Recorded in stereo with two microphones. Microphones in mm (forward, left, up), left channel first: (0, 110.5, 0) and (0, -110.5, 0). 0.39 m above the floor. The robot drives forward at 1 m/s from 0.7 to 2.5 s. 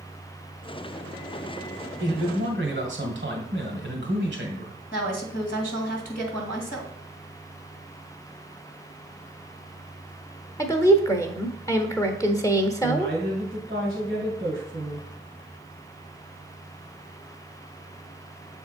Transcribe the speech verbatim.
You've been wondering about some type men in a Kuni chamber. Now I suppose I shall have to get one myself. I believe, Graham, I am correct in saying so. And either of the guys will get it both for me.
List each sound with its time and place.
2.0 s a man speaking: 55° right (ahead or behind), 1.6 m
4.9 s a woman speaking: 40° left (ahead or behind), 2.0 m
10.6 s a woman speaking: 15° left (ahead or behind), 0.8 m
12.8 s a woman speaking: 45° right (ahead or behind), 2.0 m